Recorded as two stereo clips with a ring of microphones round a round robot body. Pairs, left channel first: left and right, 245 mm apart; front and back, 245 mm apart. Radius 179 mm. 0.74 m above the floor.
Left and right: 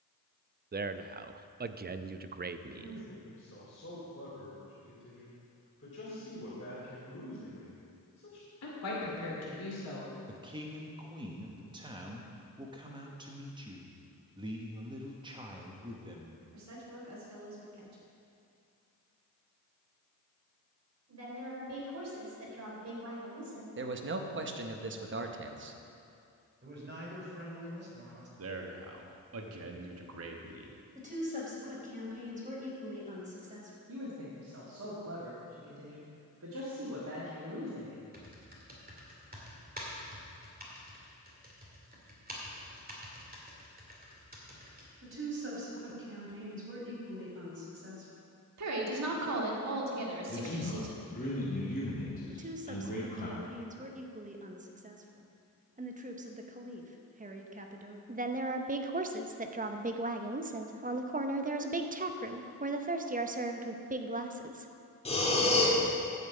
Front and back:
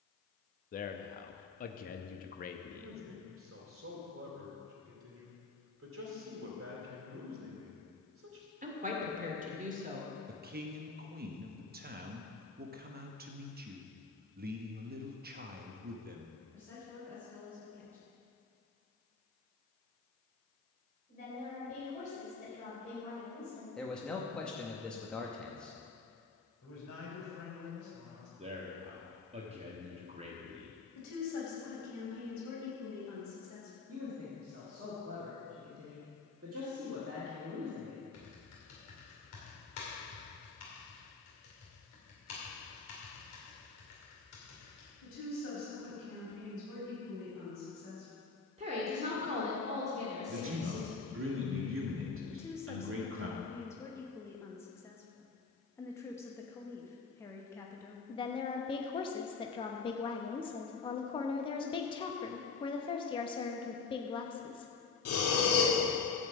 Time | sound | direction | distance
0.7 | a man speaking | 45° right | 0.6 m
2.7 | a man speaking | 145° left | 3 m
8.6 | a woman speaking | 120° left | 2.5 m
10.3 | a man speaking | 155° right | 0.9 m
16.5 | a woman speaking | 85° right | 3 m
21.1 | a woman speaking | 70° right | 3.5 m
23.8 | a man speaking | 85° right | 1.0 m
26.6 | a man speaking | 45° right | 4 m
28.4 | a man speaking | 110° right | 1.0 m
30.9 | a woman speaking | 30° right | 4 m
33.9 | a man speaking | 120° right | 1.6 m
38.1 | typing on a keyboard | 35° right | 2.5 m
45.0 | a woman speaking | 55° right | 4.5 m
48.6 | a woman speaking | 110° right | 1.5 m
50.3 | a man speaking | 150° left | 2 m
52.3 | a woman speaking | 70° right | 1.0 m
58.1 | a woman speaking | 55° right | 0.8 m
65.0 | breathing | 25° left | 2.0 m